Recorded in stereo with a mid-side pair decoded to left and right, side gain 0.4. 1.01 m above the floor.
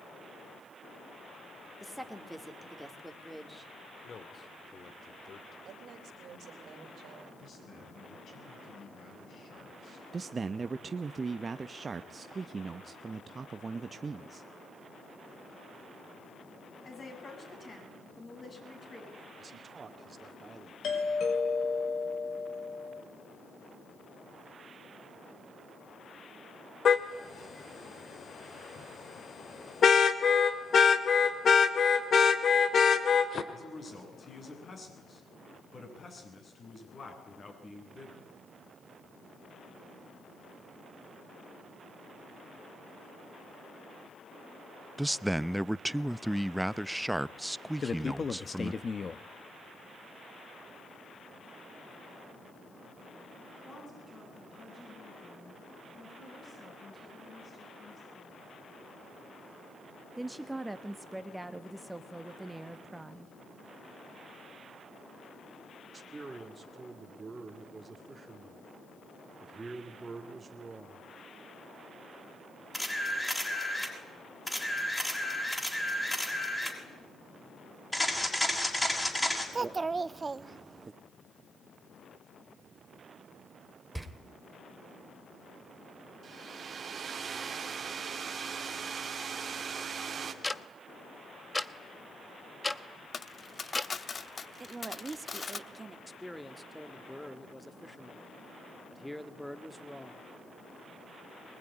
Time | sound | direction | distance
1.8 | a woman speaking | straight ahead | 3.5 m
4.0 | a man speaking | 50° left | 3 m
5.7 | a woman speaking | 70° right | 4 m
7.4 | a man speaking | 65° left | 9 m
10.1 | a man speaking | 40° right | 0.8 m
16.9 | a woman speaking | 40° left | 9 m
19.4 | a man speaking | 40° right | 3 m
20.8 | a doorbell | 65° left | 6.5 m
26.9 | a car horn | 50° left | 2 m
33.5 | a man speaking | 45° left | 8.5 m
45.0 | a man speaking | 10° right | 0.7 m
47.8 | a man speaking | 35° left | 1.1 m
53.6 | a woman speaking | 35° left | 10 m
60.2 | a woman speaking | 15° right | 1.1 m
65.9 | a man speaking | 30° right | 2.5 m
72.7 | a camera shutter | 10° left | 6 m
79.5 | a child speaking | 35° right | 1.0 m
84.0 | a door slam | 5° right | 2.5 m
86.2 | a hair dryer | 50° right | 2.5 m
90.4 | ticking | 15° left | 1.0 m
93.1 | a dropped coin | 35° left | 1.0 m
94.6 | a woman speaking | 30° right | 2 m
96.1 | a man speaking | straight ahead | 2.0 m